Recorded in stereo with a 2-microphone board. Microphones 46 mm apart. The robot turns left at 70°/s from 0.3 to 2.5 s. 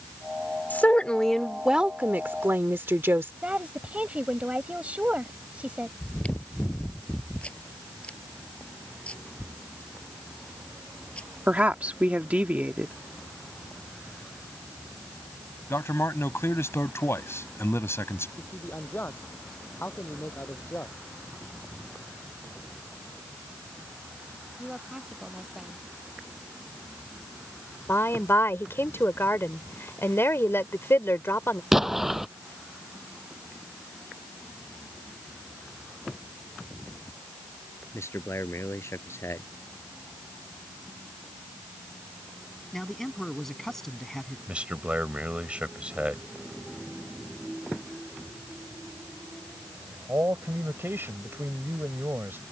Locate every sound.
0.7 s a woman speaking: 50° left; by 3.3 s 75° right
3.4 s a woman speaking: 30° right (ahead or behind)
6.0 s chewing: 25° left (ahead or behind)
11.5 s a woman speaking: 30° right (ahead or behind)
15.7 s a man speaking: 70° left (ahead or behind)
18.4 s a man speaking: 50° left (ahead or behind)
24.6 s a woman speaking: 10° right (ahead or behind)
27.9 s a woman speaking: 65° left (ahead or behind)
31.7 s an explosion: 5° right (ahead or behind)
37.9 s a man speaking: 80° left
42.7 s a man speaking: 5° left (ahead or behind)
44.5 s a man speaking: 25° right (ahead or behind)
50.1 s a man speaking: 60° right (ahead or behind)